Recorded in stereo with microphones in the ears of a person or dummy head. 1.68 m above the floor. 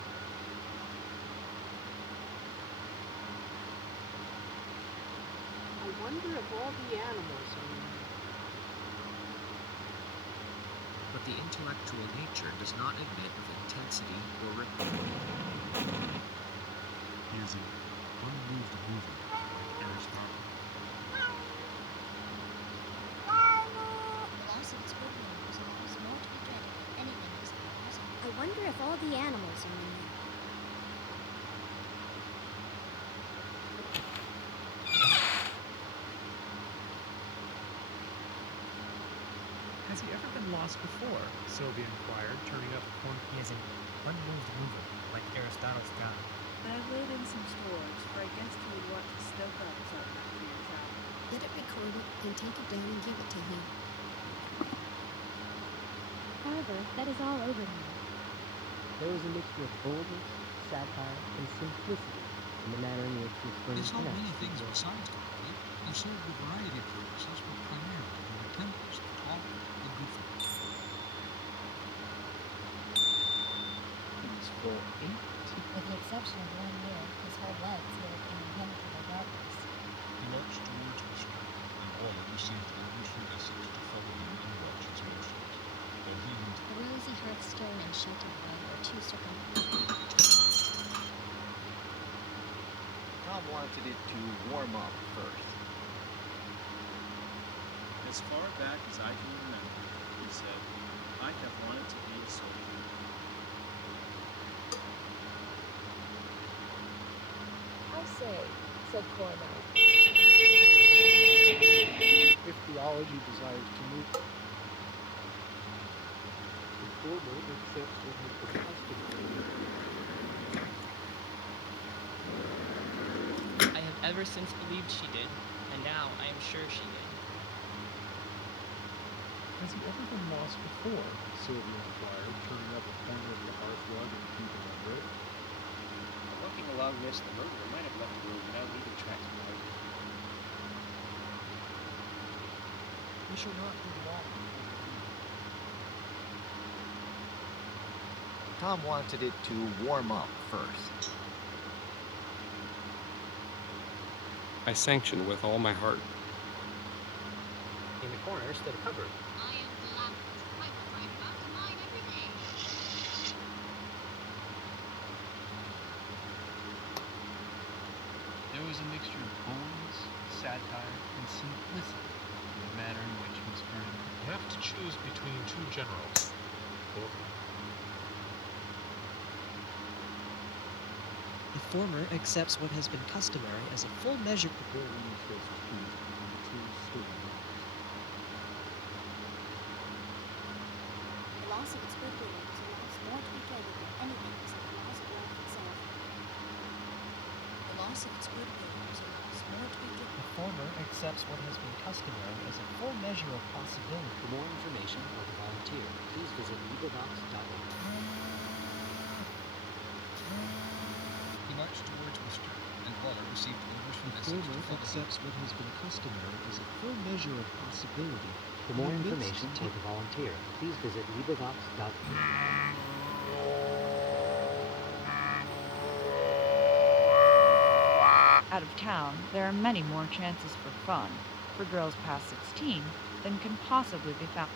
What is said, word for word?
I wonder if all the animals are mad. But the intellectual nature does not admit of intensity or rapidity. He is an unmoved mover, like Aristotle. The loss of its good name is always more to be dreaded than anything else that was. I wonder if all the animals are in there. Has he ever been lost before? Sylvia inquired, turning up a corner. He is an unmoved mover, like Aristotle's God. I've laid in some stores, for I guessed you would want to stoke up some after your travel. Get it recorded, and take it down and give it to him. However, that is all over now. There was a mixture of boldness, satire, and simplicity in the manner in which this film is. They sold many things besides coffee. They served a variety of purposes, but primarily in the temples of talk and goofy. He's for eight. With the exception of one year, his whole legs were in impenetrable darkness. He marched towards Moscow, and all received a useful message to follow him and watch his motions. While he went... The rosy hearthstone and sheltered way were two circumferences. Tom wanted it to warm up first. As far back as I can remember, he said, I have wanted to be a soldier. I say, said Cornell. If theology desires to move, the former accepts what has been postulated. I have ever since believed she did, and now I am sure she did. Has he ever been lost before? Sylvia inquired, turning up a corner of the hearth rug and peeping under it. Walking along this, the murderer might have left the room without leaving tracks behind. We shall not be long. Tom wanted it to warm up first. I sanction with all my heart. In the corner stood a cupboard. I am the lamp. I will write about mine every day. There was a mixture of boldness, satire, and simplicity in the manner in which Miss Vernon. You have to choose between two generals. Both. The former accepts what has been customary as a full measure. The very useless choose between two students. The loss of its goodwill is a loss more to be dreaded than anything except the loss of life itself. The loss of its goodwill is a loss more to be dreaded. The former accepts what has been customary as a full measure of possibility. For more information or to volunteer, please visit LibriVox dot org. He marched towards Worcester, and Waller received orders from the former accepts what has been customary as a full measure of possibility. For more information or to volunteer, please visit LibriVox dot org. Out of town, there are many more chances for fun, for girls past sixteen, than can possibly be found.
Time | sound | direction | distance
5.8 | a woman speaking | 10° right (ahead or behind) | ?
11.1 | a man speaking | 80° left | ?
14.8 | an explosion | 15° right (ahead or behind) | ?
17.3 | a man speaking | 75° right (ahead or behind) | ?
19.3 | a cat meowing | 15° right (ahead or behind) | ?
24.4 | a woman speaking | 55° right (ahead or behind) | ?
28.2 | a woman speaking | 45° left (ahead or behind) | ?
33.8 | a squeak | 15° left (ahead or behind) | ?
39.9 | a man speaking | 50° right (ahead or behind) | ?
43.3 | a man speaking | 70° right (ahead or behind) | ?
46.6 | a woman speaking | 45° left (ahead or behind) | ?
51.3 | a woman speaking | 80° left | ?
54.3 | footsteps | 45° left (ahead or behind) | ?
56.4 | a woman speaking | 20° right (ahead or behind) | ?
59.0 | a man speaking | 20° right (ahead or behind) | ?
63.8 | a man speaking | 70° left (ahead or behind) | ?
70.4 | a chime | 55° right (ahead or behind) | ?
74.2 | a man speaking | 55° left (ahead or behind) | ?
75.7 | a woman speaking | 30° right (ahead or behind) | ?
80.2 | a man speaking | 60° right (ahead or behind) | ?
86.7 | a woman speaking | 50° left (ahead or behind) | ?
89.5 | breaking glass | 65° right (ahead or behind) | ?
93.2 | a man speaking | 15° right (ahead or behind) | ?
98.0 | a man speaking | 80° right | ?
104.7 | a bell | 60° left (ahead or behind) | ?
107.9 | a woman speaking | 15° right (ahead or behind) | ?
109.8 | a car horn | 10° right (ahead or behind) | ?
112.5 | a man speaking | 5° right (ahead or behind) | ?
114.1 | a bell | 25° right (ahead or behind) | ?
116.8 | a man speaking | 10° right (ahead or behind) | ?
118.5 | a sliding door | 65° left (ahead or behind) | ?
123.7 | a woman speaking | 55° right (ahead or behind) | ?
129.6 | a man speaking | 60° left (ahead or behind) | ?
136.3 | a man speaking | 45° left (ahead or behind) | ?
143.3 | a man speaking | 30° right (ahead or behind) | ?
148.6 | a man speaking | 20° left (ahead or behind) | ?
151.0 | a cowbell | 70° right (ahead or behind) | ?
154.7 | a man speaking | 40° left (ahead or behind) | ?
158.0 | a man speaking | 5° right (ahead or behind) | ?
159.4 | a woman speaking | 65° right (ahead or behind) | ?
162.4 | tearing paper | 45° right (ahead or behind) | ?
167.0 | boiling | 25° left (ahead or behind) | ?
168.5 | a man speaking | centre (ahead or behind) | ?
174.2 | a man speaking | centre (ahead or behind) | ?
176.2 | a clap | 45° left (ahead or behind) | ?
181.5 | a man speaking | 60° left (ahead or behind) | ?
184.6 | a man speaking | 55° left (ahead or behind) | ?
191.4 | a woman speaking | 40° right (ahead or behind) | ?
197.7 | a woman speaking | 70° left (ahead or behind) | ?
200.2 | a man speaking | 10° left (ahead or behind) | ?
204.2 | a man speaking | 25° right (ahead or behind) | ?
207.7 | a phone buzzing | 65° left (ahead or behind) | ?
211.5 | a man speaking | 65° left (ahead or behind) | ?
214.1 | a man speaking | 30° right (ahead or behind) | ?
218.7 | a man speaking | 10° left (ahead or behind) | ?
222.0 | singing | 45° left (ahead or behind) | ?
228.5 | a woman speaking | 5° right (ahead or behind) | ?